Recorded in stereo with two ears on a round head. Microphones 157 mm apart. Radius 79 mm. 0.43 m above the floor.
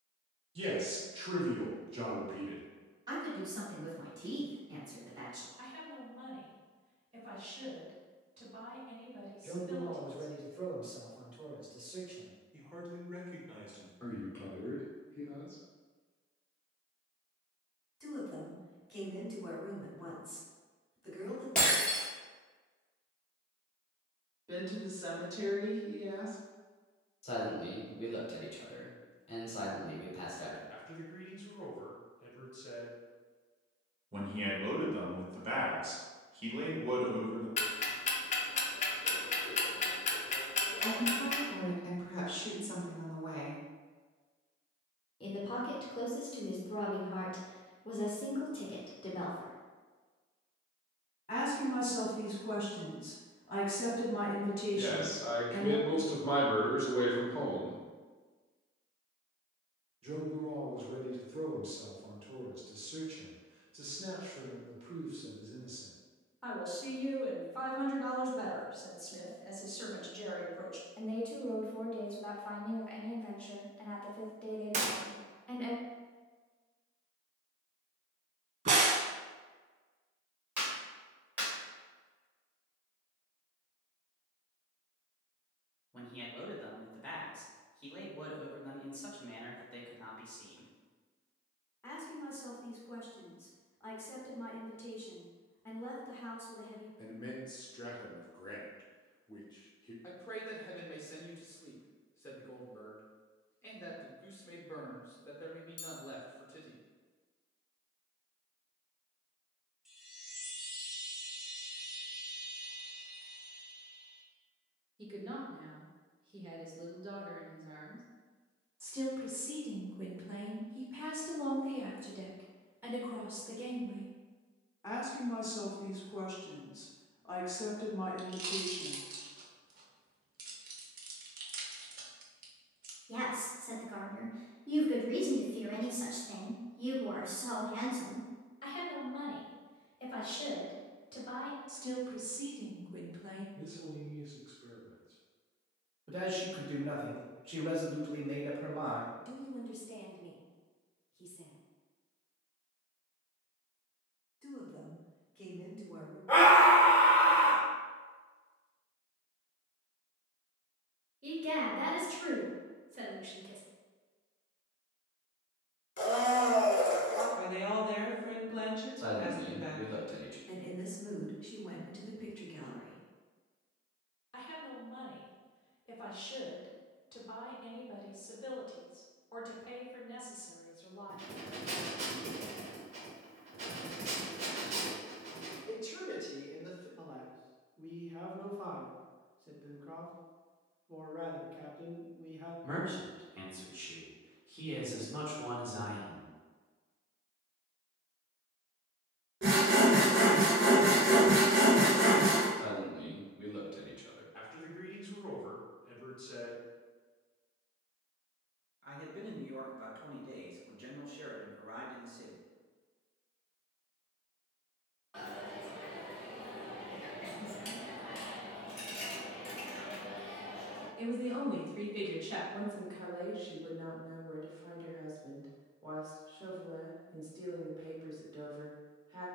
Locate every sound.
0.6 s a man speaking: 35° right (ahead or behind), 1.4 m
3.1 s a woman speaking: 25° right (ahead or behind), 1.8 m
5.6 s a woman speaking: 40° right (ahead or behind), 1.9 m
9.4 s a man speaking: 5° right (ahead or behind), 1.7 m
12.5 s a man speaking: 10° right (ahead or behind), 0.9 m
14.0 s a man speaking: 15° left (ahead or behind), 1.1 m
18.0 s a woman speaking: centre (ahead or behind), 1.5 m
21.6 s breaking glass: 5° left (ahead or behind), 1.7 m
24.5 s a woman speaking: 20° right (ahead or behind), 1.3 m
27.2 s a man speaking: 35° left (ahead or behind), 1.1 m
30.7 s a man speaking: 45° left (ahead or behind), 1.2 m
34.1 s a man speaking: 35° right (ahead or behind), 1.1 m
37.6 s ticking: 40° left (ahead or behind), 0.5 m
40.8 s a woman speaking: 30° left (ahead or behind), 1.2 m
45.2 s a woman speaking: 30° left (ahead or behind), 0.8 m
51.3 s a woman speaking: 35° left (ahead or behind), 1.4 m
54.8 s a man speaking: 15° left (ahead or behind), 1.0 m
60.0 s a man speaking: 35° right (ahead or behind), 1.1 m
66.4 s a woman speaking: 5° left (ahead or behind), 1.3 m
71.0 s a woman speaking: 10° left (ahead or behind), 0.9 m
74.7 s a gunshot: 40° right (ahead or behind), 0.7 m
78.7 s a crack: 45° right (ahead or behind), 0.6 m
80.6 s a clap: 10° right (ahead or behind), 1.7 m
85.9 s a man speaking: 10° left (ahead or behind), 1.1 m
91.8 s a woman speaking: 15° left (ahead or behind), 0.9 m
97.0 s a man speaking: 25° left (ahead or behind), 0.7 m
100.0 s a man speaking: 15° left (ahead or behind), 0.9 m
105.8 s a chime: 30° left (ahead or behind), 0.5 m
109.8 s a chime: centre (ahead or behind), 0.7 m
115.0 s a woman speaking: 30° right (ahead or behind), 0.9 m
118.8 s a woman speaking: 15° right (ahead or behind), 1.2 m
124.8 s a woman speaking: 20° left (ahead or behind), 0.9 m
128.2 s a pop: 55° right (ahead or behind), 0.7 m
133.1 s a woman speaking: 10° right (ahead or behind), 0.9 m
138.6 s a woman speaking: 30° left (ahead or behind), 2.0 m
141.7 s a woman speaking: 25° right (ahead or behind), 0.8 m
143.6 s a man speaking: 50° right (ahead or behind), 1.2 m
146.1 s a man speaking: 35° right (ahead or behind), 1.3 m
149.2 s a woman speaking: 40° left (ahead or behind), 1.1 m
154.4 s a woman speaking: 5° left (ahead or behind), 0.9 m
156.3 s a scream: 10° left (ahead or behind), 1.2 m
161.2 s a woman speaking: 45° right (ahead or behind), 1.3 m
166.0 s a blender: 45° left (ahead or behind), 1.1 m
167.3 s a woman speaking: 25° left (ahead or behind), 1.1 m
169.0 s a man speaking: 20° right (ahead or behind), 1.8 m
170.5 s a woman speaking: 5° left (ahead or behind), 1.2 m
174.3 s a woman speaking: 30° left (ahead or behind), 1.0 m
181.1 s breathing: 40° right (ahead or behind), 0.7 m
185.7 s a woman speaking: 20° left (ahead or behind), 1.7 m
187.0 s a man speaking: 10° right (ahead or behind), 0.8 m
192.6 s a man speaking: 10° right (ahead or behind), 1.2 m
199.4 s sawing: 80° right, 1.5 m
202.6 s a man speaking: 5° right (ahead or behind), 1.2 m
204.3 s a man speaking: 5° left (ahead or behind), 1.0 m
208.8 s a man speaking: 55° right (ahead or behind), 1.2 m
215.1 s a dropped coin: centre (ahead or behind), 1.9 m
221.0 s a woman speaking: 50° right (ahead or behind), 1.5 m
222.5 s a woman speaking: 25° right (ahead or behind), 1.1 m